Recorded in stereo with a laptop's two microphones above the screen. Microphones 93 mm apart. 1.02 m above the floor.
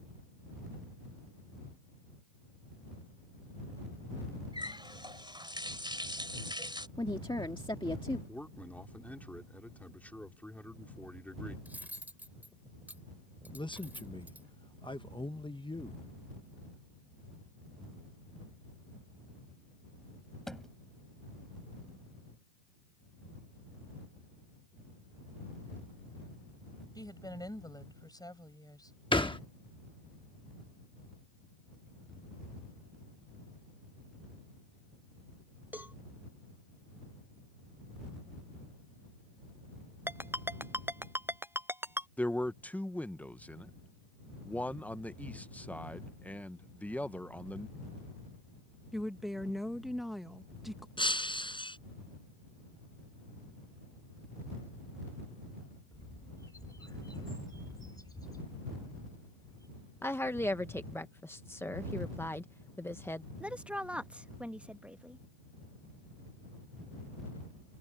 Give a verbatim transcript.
When he turned sepia two, workmen often enter it at a temperature of three hundred forty degrees. Listen to me. I've only you. He had been an invalid for several years. There were two windows in it, one on the east side and the other on the... You would bear no denial. I hardly ever take breakfast, sir, he replied, with his head. Let us draw lots, Wendy said bravely.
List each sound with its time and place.
4.5 s a running tap: 55° right (ahead or behind)
7.0 s a woman speaking: 60° left (ahead or behind)
8.3 s a man speaking: 15° left (ahead or behind)
11.7 s cutlery clinking: 20° right (ahead or behind)
13.5 s a man speaking: 60° left (ahead or behind)
20.5 s a thud: 5° left (ahead or behind)
26.9 s a woman speaking: 45° left (ahead or behind)
29.1 s a thud: 65° left (ahead or behind)
35.7 s a cowbell: 20° right (ahead or behind)
40.1 s a ringtone: 25° right (ahead or behind)
42.2 s a man speaking: 15° left (ahead or behind)
48.9 s a woman speaking: centre (ahead or behind)
51.0 s breaking glass: 60° left (ahead or behind)
55.9 s a bird: 40° left (ahead or behind)
60.0 s a woman speaking: 25° left (ahead or behind)
63.4 s a woman speaking: 10° right (ahead or behind)